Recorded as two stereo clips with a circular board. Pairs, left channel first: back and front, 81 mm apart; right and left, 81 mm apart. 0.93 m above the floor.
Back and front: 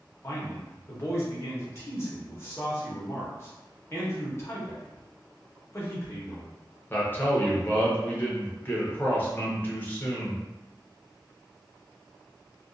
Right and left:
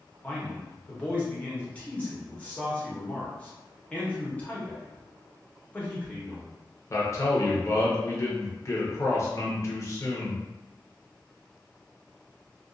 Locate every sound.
0.2 s a man speaking: 155° right, 0.9 m
6.9 s a man speaking: 125° right, 0.7 m